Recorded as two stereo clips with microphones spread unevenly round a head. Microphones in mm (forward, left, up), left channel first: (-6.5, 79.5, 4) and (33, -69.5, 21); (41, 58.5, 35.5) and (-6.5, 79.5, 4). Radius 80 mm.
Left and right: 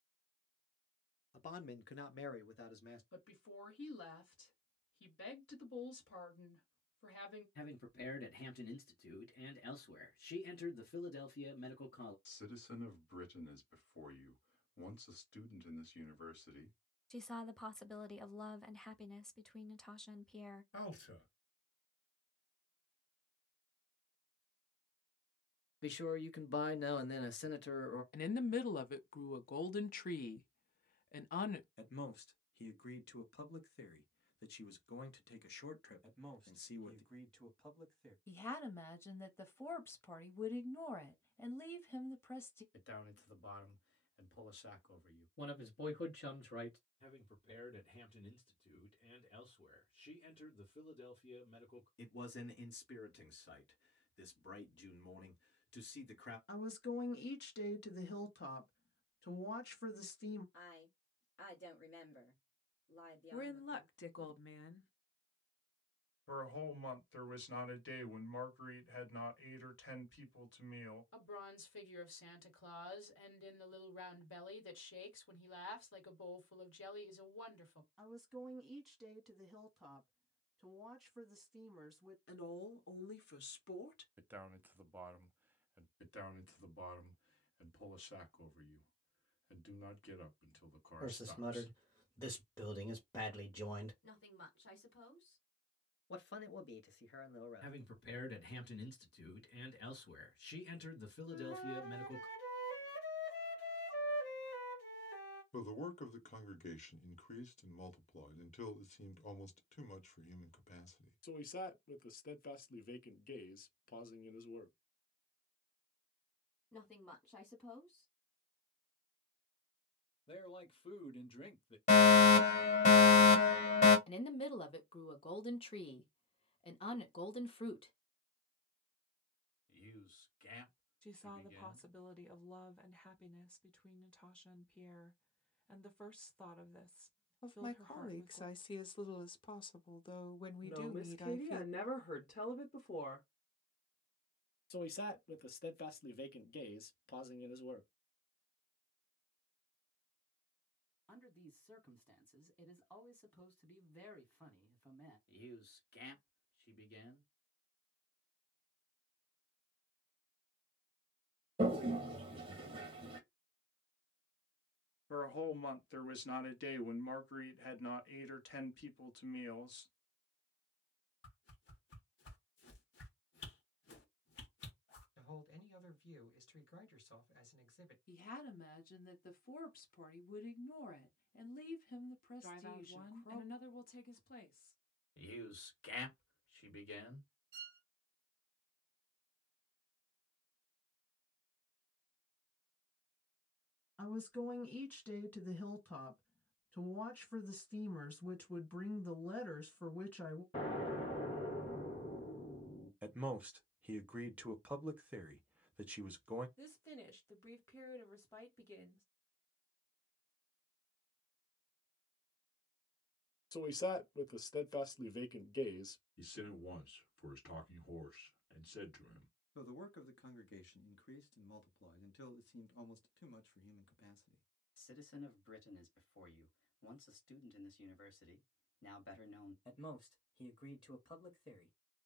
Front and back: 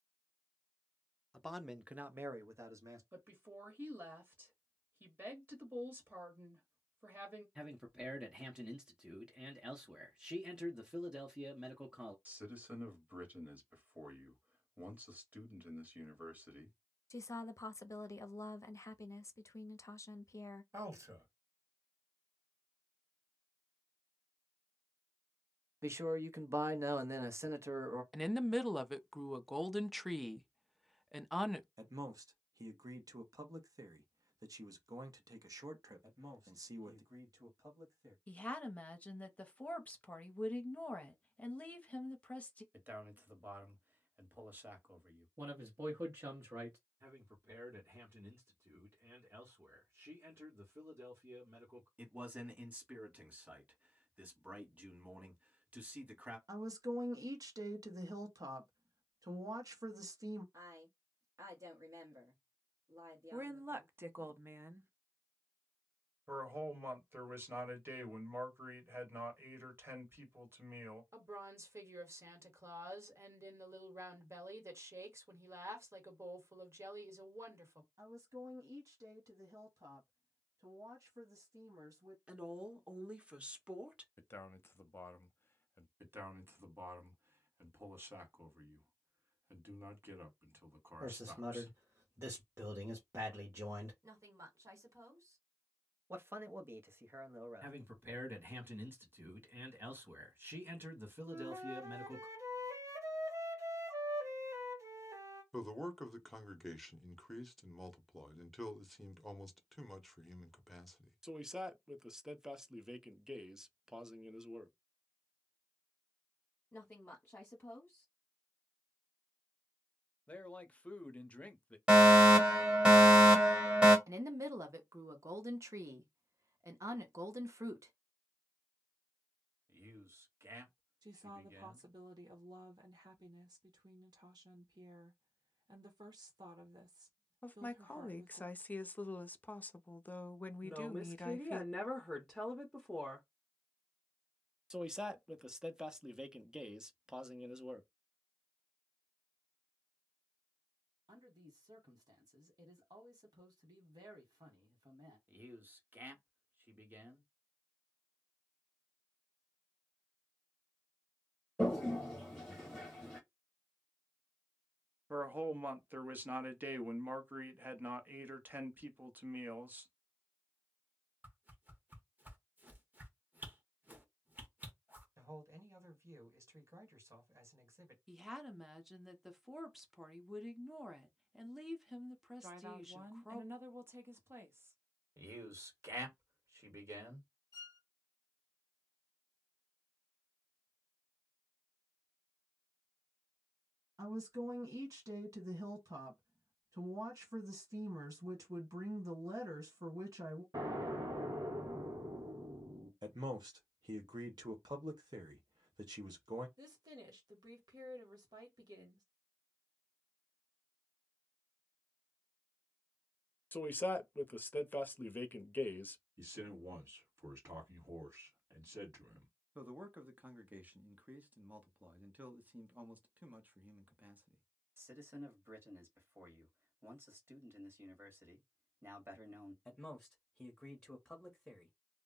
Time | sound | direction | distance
1.3 | a man speaking | 55° left | 0.7 m
3.1 | a woman speaking | 100° left | 1.2 m
7.5 | a man speaking | 75° left | 0.7 m
12.2 | a man speaking | 105° left | 1.2 m
17.1 | a woman speaking | 20° left | 0.6 m
20.7 | a man speaking | 125° left | 1.5 m
25.8 | a man speaking | 125° left | 0.7 m
28.1 | a woman speaking | 80° left | 0.5 m
31.8 | a man speaking | 130° left | 0.7 m
36.0 | a man speaking | 170° right | 0.8 m
38.3 | a woman speaking | 30° left | 0.7 m
42.7 | a man speaking | 105° left | 1.2 m
45.4 | a man speaking | 115° left | 0.9 m
47.0 | a man speaking | 155° left | 0.9 m
52.0 | a man speaking | 100° left | 1.3 m
56.5 | a woman speaking | 135° left | 0.8 m
60.5 | a woman speaking | 125° left | 0.9 m
63.3 | a woman speaking | 100° left | 0.7 m
66.3 | a man speaking | 120° left | 1.4 m
71.1 | a woman speaking | 115° left | 1.3 m
78.0 | a woman speaking | 165° right | 0.8 m
82.3 | a woman speaking | 90° left | 0.9 m
84.2 | a man speaking | straight ahead | 0.6 m
86.0 | a man speaking | 110° left | 1.4 m
91.0 | a man speaking | 175° left | 0.7 m
94.0 | a woman speaking | 130° left | 1.4 m
96.1 | a man speaking | 120° left | 0.7 m
97.6 | a man speaking | 120° left | 1.6 m
101.3 | a flute | 130° left | 1.1 m
105.5 | a man speaking | 60° left | 0.9 m
111.2 | a man speaking | 70° left | 0.6 m
116.7 | a woman speaking | 30° left | 0.8 m
120.3 | a man speaking | 50° left | 0.8 m
121.9 | a fire alarm | 120° left | 1.7 m
124.1 | a woman speaking | 160° left | 0.7 m
129.7 | a man speaking | 140° left | 1.2 m
131.0 | a woman speaking | 170° right | 0.6 m
137.4 | a woman speaking | 50° left | 0.6 m
140.6 | a woman speaking | 60° left | 0.8 m
144.7 | a man speaking | 90° left | 0.8 m
151.1 | a man speaking | 170° right | 1.0 m
155.3 | a man speaking | 120° left | 1.1 m
161.6 | a toilet flushing | 50° right | 0.8 m
165.1 | a man speaking | 110° left | 0.8 m
171.2 | a whoosh | 95° left | 1.0 m
175.2 | a man speaking | 125° left | 1.4 m
178.1 | a woman speaking | 70° left | 0.7 m
182.4 | a woman speaking | 135° left | 1.0 m
185.2 | a man speaking | 120° left | 1.3 m
187.5 | a violin | 60° right | 0.8 m
194.0 | a woman speaking | 175° right | 1.3 m
200.5 | an explosion | 165° left | 0.9 m
203.0 | a man speaking | 150° right | 0.5 m
206.6 | a woman speaking | straight behind | 1.0 m
213.5 | a man speaking | 40° left | 0.7 m
216.2 | a man speaking | 135° left | 1.3 m
219.6 | a man speaking | 100° left | 0.8 m
224.8 | a man speaking | 105° left | 1.3 m
229.7 | a man speaking | 45° left | 0.8 m